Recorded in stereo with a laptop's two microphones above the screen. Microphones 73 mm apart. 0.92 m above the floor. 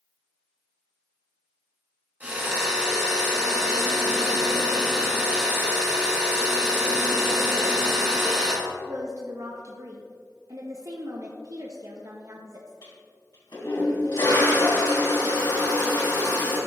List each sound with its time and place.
2.2 s a drill: 25° right (ahead or behind), 1.4 m
8.7 s a woman speaking: 50° right (ahead or behind), 0.8 m
12.8 s a toilet flushing: 80° left, 2.5 m